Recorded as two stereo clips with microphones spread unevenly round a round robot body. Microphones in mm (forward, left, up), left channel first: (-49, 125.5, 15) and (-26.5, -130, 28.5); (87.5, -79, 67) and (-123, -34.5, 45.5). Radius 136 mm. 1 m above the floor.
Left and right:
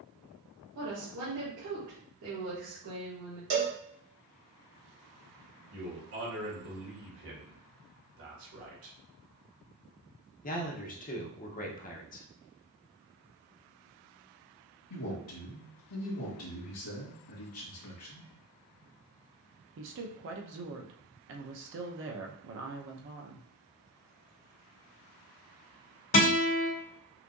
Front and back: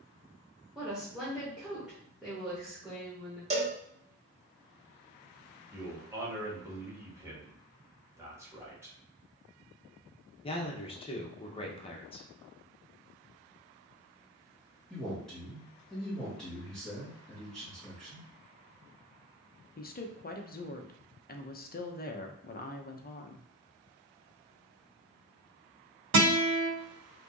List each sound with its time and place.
0.8 s a woman speaking: 105° right, 2.5 m
3.5 s a cowbell: 135° right, 1.5 m
5.7 s a man speaking: 115° right, 1.8 m
10.4 s a man speaking: 50° left, 0.8 m
14.9 s a man speaking: 80° left, 1.9 m
19.8 s a woman speaking: 55° right, 0.8 m
26.1 s a guitar: 135° left, 2.5 m